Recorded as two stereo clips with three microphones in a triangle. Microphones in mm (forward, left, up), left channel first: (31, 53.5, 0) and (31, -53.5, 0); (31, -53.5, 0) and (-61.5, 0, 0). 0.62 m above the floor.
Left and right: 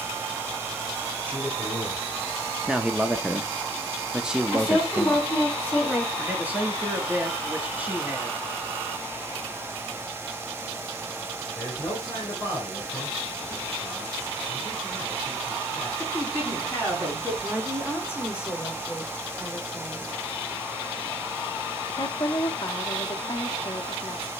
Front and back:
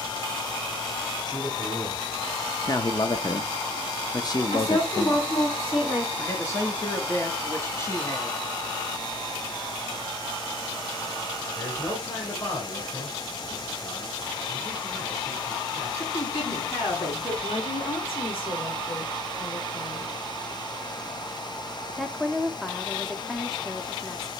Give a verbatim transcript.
No, he loveth her, but she loveth him. I had the same fear of death which she had. There's no time to bother, okay? If you didn't have a book, why did you answer me so after I replied? That when I replied, I was a kind of spirit of love.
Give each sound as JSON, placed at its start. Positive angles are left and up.
{"t": 1.2, "sound": "a man speaking", "azimuth_deg": 10, "distance_m": 2.5}
{"t": 2.7, "sound": "a man speaking", "azimuth_deg": -10, "distance_m": 0.7}
{"t": 4.5, "sound": "a woman speaking", "azimuth_deg": 5, "distance_m": 5.5}
{"t": 6.2, "sound": "a man speaking", "azimuth_deg": -35, "distance_m": 1.3}
{"t": 11.6, "sound": "a man speaking", "azimuth_deg": 35, "distance_m": 3.5}
{"t": 16.0, "sound": "a woman speaking", "azimuth_deg": 15, "distance_m": 5.5}
{"t": 17.4, "sound": "a woman speaking", "azimuth_deg": -10, "distance_m": 1.6}
{"t": 21.9, "sound": "a woman speaking", "azimuth_deg": 60, "distance_m": 0.8}